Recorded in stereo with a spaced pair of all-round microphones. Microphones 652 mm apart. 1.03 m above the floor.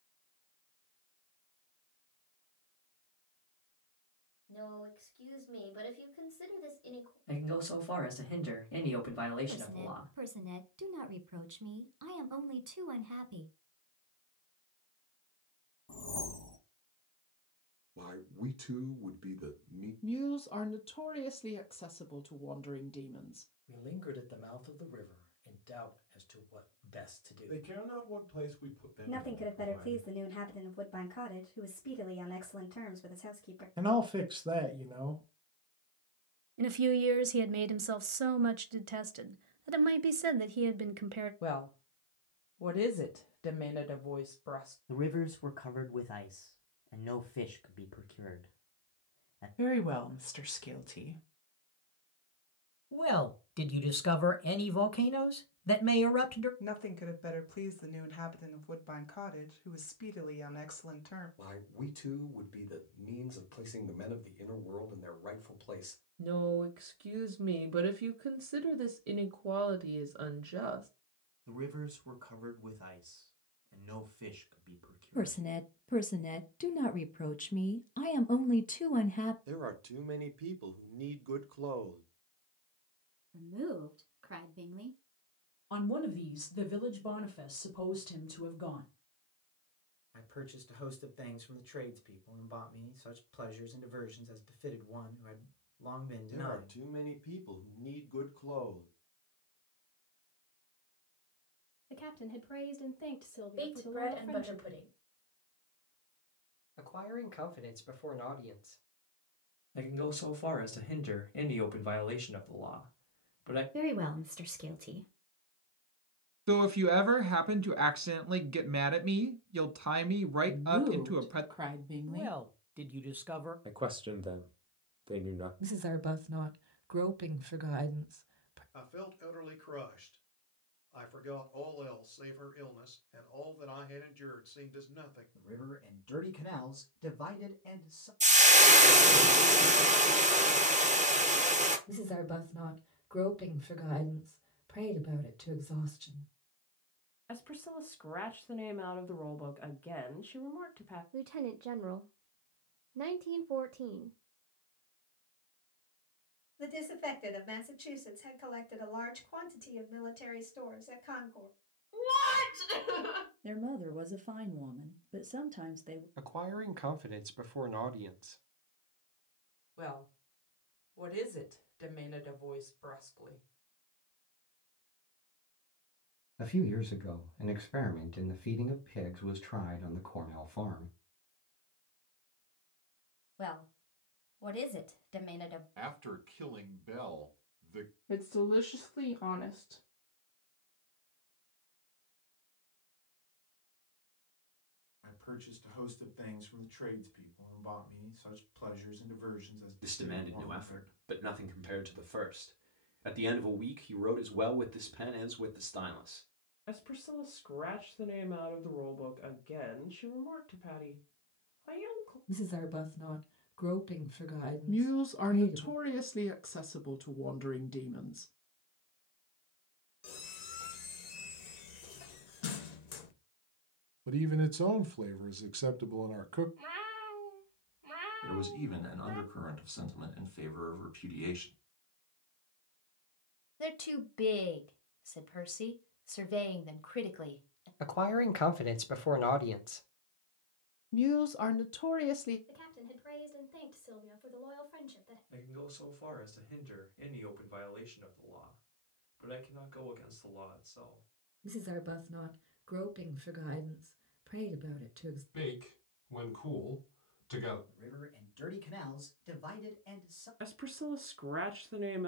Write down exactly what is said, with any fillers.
No, excuse me, but if you consider this inequal. It can go so far as to hinder any open violation of the law. Personette, do not reproach me. I am only too unhappy. Why, we too would be the me. Mules are notoriously accessible to wandering demons. We lingered at the mouth of the river in doubt as to what best to do. They care not what place we put them. Nothing could have better pleased the new inhabitant of Woodbine Cottage, who was speedily on excellent terms with his housekeeper. And I'll fix that, you know. In a few years, he had made himself so much detested that it might be said that he had been compared. Well, what is it? Demanded a voice brusque. The rivers were covered with ice, and no fish could be procured. At Very well, Mister Skeelty. Well, did you discover any volcanoes that may erupt dur- Nothing could have better pleased the new inhabitant of Woodbine Cottage, who was speedily on excellent terms. Why, we too would be the means of placing the men of the inner world in their rightful place. No, excuse me, but if you consider this inequality is unjust. The rivers were covered with ice, and no fish could be procured. Personette, Personette, do not reproach me. I am only too unhappy. There are too many people who need good clothes. Removed, cried Bingley. On one of these, the village Boniface supposed him to have gone. I purchased a host of things from the tradespeople and bought me such pleasures and diversions as befitted one who had long been denied. There are too many people who need good clothes. The captain had praised and thanked Sylvia Baked for the bread and butter pudding. Acquiring confidence before an audience. It can go so far as to hinder any open violation of the law. But I... Very well, Mister Skeelty. So if you ever happen to accidentally get mad at me, you'll tie me right Moved, up into a pet... cried Bingley. Well, did you discover... I questioned them. They knew nothing. Missus Arbuthnot, groping for guidance. I felt utterly crushed. I forgot all else save her illness, and all that I had endured seemed as nothing. The river and dirty canals divided and... Missus Arbuthnot, groping for guidance, prayed about it to exhaustion. As Priscilla scratched the name out of the roll book again, she remarked to Pat, Lieutenant General, nineteen fourteen. The disaffected of Massachusetts had collected a large quantity of military stores at Concord. What? Their mother was a fine woman, but sometimes they... Acquiring confidence before an audience. Well, what is it? Demanded a voice brusquely. A few years ago, an experiment in the feeding of pigs was tried on the Cornell farm. Well, what is it? Demanded a... After killing Belle, the... It's deliciously honest. I purchased a host of things from the tradespeople and bought me such pleasures and diversions as... This demanded no effort, but nothing compared to the first. At the end of a week, he wrote as well with this pen as with the stylus. As Priscilla scratched the name out of the roll book again, she remarked to Patty, I am... Missus Arbuthnot, groping for guidance. Mules are notoriously accessible to wandering demons. But even its own flavor is acceptable in our cook... There was even an undercurrent of sentiment in favor of repudiation. They're too big, said Percy, surveying them critically. Acquiring confidence before an audience. Mules are notoriously... The captain had praised and thanked Sylvia for the loyal friendship that... I can go so far as to hinder any open violation of the law, but I cannot go against the law itself. Missus Arbuthnot, groping for guidance, prayed about it to... Ex Bake, when cool, together. The river and dirty canals divided and... As Priscilla scratched the name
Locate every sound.
4.5 s a woman speaking: 70° left (ahead or behind), 2 m
7.3 s a man speaking: 55° left (ahead or behind), 2 m
9.5 s a woman speaking: 30° right (ahead or behind), 0.6 m
15.9 s a whoosh: 35° left (ahead or behind), 1.0 m
18.0 s a man speaking: 25° right (ahead or behind), 1.0 m
20.0 s a woman speaking: 10° left (ahead or behind), 0.9 m
23.7 s a man speaking: 60° left (ahead or behind), 1.4 m
27.5 s a man speaking: 45° left (ahead or behind), 1.9 m
29.1 s a woman speaking: 40° left (ahead or behind), 1.5 m
33.8 s a man speaking: 5° right (ahead or behind), 1.0 m
36.6 s a woman speaking: 50° right (ahead or behind), 0.5 m
41.4 s a woman speaking: 60° left (ahead or behind), 0.7 m
44.9 s a man speaking: 40° left (ahead or behind), 0.6 m
49.6 s a woman speaking: 40° left (ahead or behind), 1.1 m
52.9 s a man speaking: 25° left (ahead or behind), 0.7 m
56.6 s a woman speaking: 45° left (ahead or behind), 1.1 m
61.4 s a man speaking: 75° left (ahead or behind), 1.6 m
66.2 s a woman speaking: 65° right (ahead or behind), 0.7 m
71.5 s a man speaking: 30° right (ahead or behind), 1.1 m
75.2 s a woman speaking: 15° left (ahead or behind), 0.6 m
79.5 s a man speaking: 75° right (ahead or behind), 0.7 m
83.3 s a woman speaking: 25° right (ahead or behind), 0.6 m
85.7 s a woman speaking: 60° left (ahead or behind), 1.3 m
90.1 s a man speaking: 65° left (ahead or behind), 1.4 m
96.3 s a man speaking: 45° left (ahead or behind), 1.1 m
101.9 s a woman speaking: 45° left (ahead or behind), 1.5 m
103.6 s a woman speaking: 60° left (ahead or behind), 2.5 m
106.8 s a man speaking: 55° left (ahead or behind), 1.3 m
109.8 s a man speaking: 55° left (ahead or behind), 1.5 m
113.7 s a woman speaking: 15° right (ahead or behind), 0.6 m
116.5 s a woman speaking: 30° right (ahead or behind), 0.5 m
120.5 s a woman speaking: 5° right (ahead or behind), 1.0 m
122.1 s a man speaking: 5° right (ahead or behind), 0.5 m
123.7 s a man speaking: 10° right (ahead or behind), 0.6 m
125.6 s a woman speaking: 45° right (ahead or behind), 0.6 m
128.7 s a man speaking: 65° left (ahead or behind), 1.3 m
135.3 s a man speaking: 60° left (ahead or behind), 1.5 m
138.2 s frying: 10° right (ahead or behind), 0.7 m
141.9 s a woman speaking: centre (ahead or behind), 1.7 m
147.3 s a woman speaking: 5° left (ahead or behind), 1.1 m
151.1 s a woman speaking: 80° right, 0.6 m
156.6 s a woman speaking: 80° left, 2.5 m
161.9 s laughter: 55° left (ahead or behind), 2.5 m
163.4 s a woman speaking: 10° right (ahead or behind), 0.7 m
166.2 s a man speaking: 40° right (ahead or behind), 0.6 m
169.8 s a woman speaking: 70° left (ahead or behind), 2 m
176.4 s a man speaking: 40° left (ahead or behind), 1.1 m
183.4 s a woman speaking: 55° left (ahead or behind), 1.2 m
185.8 s a man speaking: 45° right (ahead or behind), 0.9 m
188.1 s a woman speaking: 50° left (ahead or behind), 0.9 m
195.0 s a man speaking: 65° left (ahead or behind), 2.5 m
199.8 s a man speaking: 45° right (ahead or behind), 0.8 m
206.7 s a woman speaking: 70° left (ahead or behind), 1.0 m
212.3 s a woman speaking: 40° left (ahead or behind), 1.2 m
214.7 s a woman speaking: 20° left (ahead or behind), 0.7 m
220.0 s a squeak: 85° left, 0.7 m
224.1 s a man speaking: 45° right (ahead or behind), 0.6 m
226.6 s a cat meowing: 60° right (ahead or behind), 0.9 m
228.2 s a man speaking: 25° left (ahead or behind), 1.6 m
233.6 s a woman speaking: 55° left (ahead or behind), 0.9 m
237.8 s a man speaking: 50° left (ahead or behind), 0.8 m
240.9 s a woman speaking: 55° left (ahead or behind), 0.5 m
242.5 s a woman speaking: 85° left, 2 m
245.3 s a man speaking: 50° left (ahead or behind), 2.5 m
251.4 s a woman speaking: 20° right (ahead or behind), 1.1 m
255.3 s a man speaking: 60° left (ahead or behind), 3 m
257.7 s a man speaking: 70° left (ahead or behind), 2.5 m
260.4 s a woman speaking: 20° right (ahead or behind), 0.6 m